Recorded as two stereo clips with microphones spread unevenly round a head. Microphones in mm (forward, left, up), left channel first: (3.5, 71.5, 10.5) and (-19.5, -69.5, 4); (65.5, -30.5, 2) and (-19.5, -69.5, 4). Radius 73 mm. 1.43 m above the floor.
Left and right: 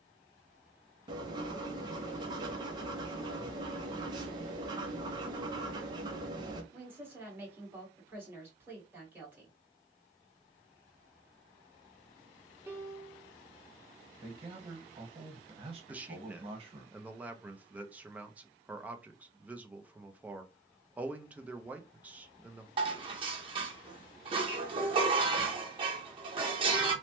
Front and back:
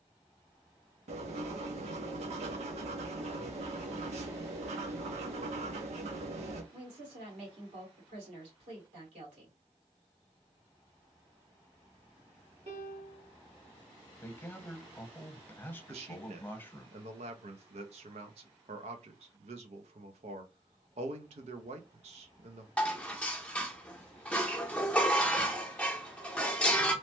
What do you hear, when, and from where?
1.1 s writing: 160° right, 0.7 m
6.7 s a woman speaking: 175° right, 1.9 m
12.7 s a piano: 175° right, 1.7 m
14.2 s a man speaking: 45° right, 1.0 m
15.9 s a man speaking: straight behind, 0.5 m
22.8 s dishes clattering: 50° right, 0.8 m